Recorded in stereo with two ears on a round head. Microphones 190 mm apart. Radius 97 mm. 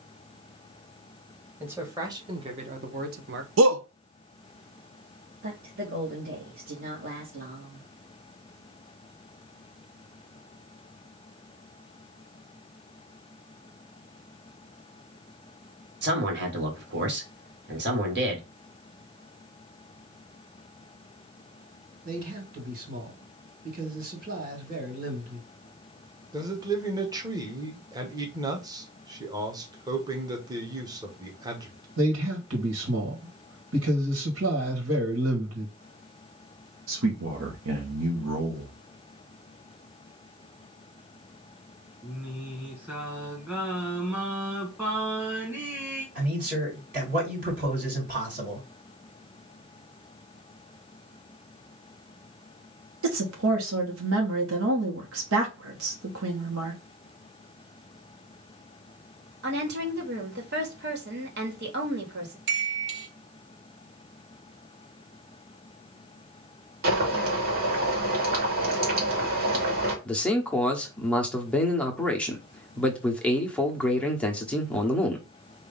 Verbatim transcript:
And so fresh and vivid are the words of Mark. Whoa! But the golden days did not last long. Someone had to look, of course, and someone did. They'd have to be small, because the supply is very limited. Does it live in a tree and eat nuts? She asked, hoping that the use of the adjective. They'd have to be small, because the supply is very limited. Sweetwater in a new role. I mean, sir, that what you propose is impossible. It's a poor sort of memory that only works backwards, the Queen remarked. On entering the room, the first person and the only person. The same cause must have been in operation, but with eighty-fold greater intensity on the moon.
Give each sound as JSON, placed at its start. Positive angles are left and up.
{"t": 1.6, "sound": "a man speaking", "side_deg": -10, "distance_m": 1.8}
{"t": 3.6, "sound": "a shout", "side_deg": -65, "distance_m": 0.8}
{"t": 5.4, "sound": "a woman speaking", "side_deg": -45, "distance_m": 1.8}
{"t": 16.0, "sound": "a man speaking", "side_deg": -55, "distance_m": 2.0}
{"t": 22.1, "sound": "a man speaking", "side_deg": -40, "distance_m": 1.8}
{"t": 26.3, "sound": "a man speaking", "side_deg": -20, "distance_m": 1.3}
{"t": 32.0, "sound": "a man speaking", "side_deg": -65, "distance_m": 1.6}
{"t": 36.9, "sound": "a man speaking", "side_deg": -70, "distance_m": 1.3}
{"t": 42.0, "sound": "singing", "side_deg": -10, "distance_m": 2.0}
{"t": 46.1, "sound": "a man speaking", "side_deg": -45, "distance_m": 3.0}
{"t": 53.0, "sound": "a woman speaking", "side_deg": -75, "distance_m": 1.3}
{"t": 59.4, "sound": "a woman speaking", "side_deg": -50, "distance_m": 1.6}
{"t": 62.5, "sound": "a chime", "side_deg": -55, "distance_m": 2.0}
{"t": 66.8, "sound": "boiling", "side_deg": -50, "distance_m": 2.5}
{"t": 70.0, "sound": "a man speaking", "side_deg": 5, "distance_m": 1.0}